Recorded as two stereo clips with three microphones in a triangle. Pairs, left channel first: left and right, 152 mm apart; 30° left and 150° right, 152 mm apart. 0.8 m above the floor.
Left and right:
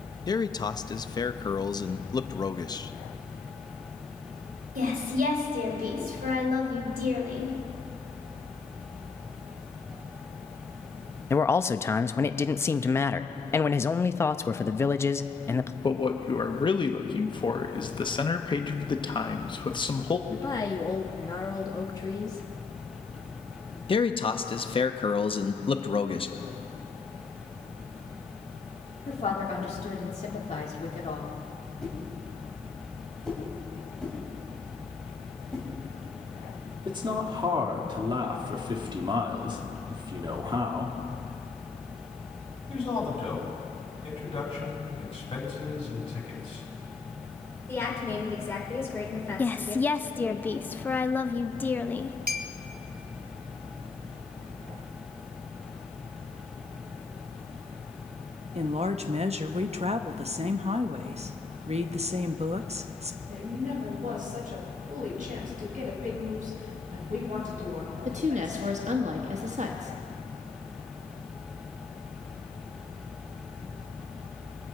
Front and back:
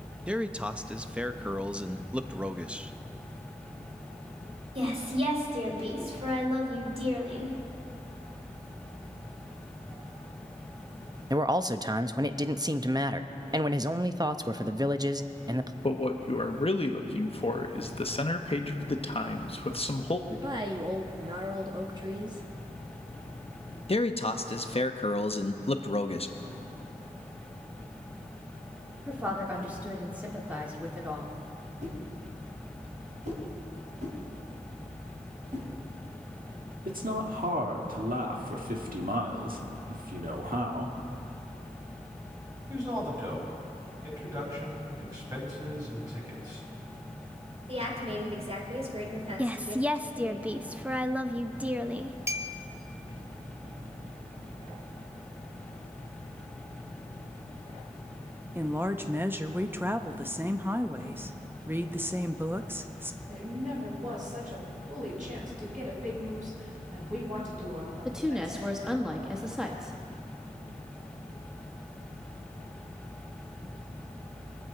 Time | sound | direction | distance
0.3 | a man speaking | 135° left | 0.5 m
4.8 | a woman speaking | 100° right | 3 m
11.3 | a man speaking | 160° left | 0.5 m
15.8 | a man speaking | 50° left | 0.9 m
20.3 | a woman speaking | 155° left | 1.0 m
23.9 | a man speaking | 55° left | 0.7 m
29.1 | a woman speaking | 130° left | 2.5 m
31.8 | a whoosh | 175° left | 3.5 m
36.9 | a man speaking | 145° right | 1.7 m
42.7 | a man speaking | 145° left | 5 m
47.7 | a woman speaking | 165° left | 3 m
49.4 | a woman speaking | 145° left | 0.6 m
52.3 | a clink | 75° right | 0.8 m
58.5 | a woman speaking | 80° right | 0.7 m
63.3 | a woman speaking | 120° right | 4.5 m
68.0 | a woman speaking | 65° right | 1.0 m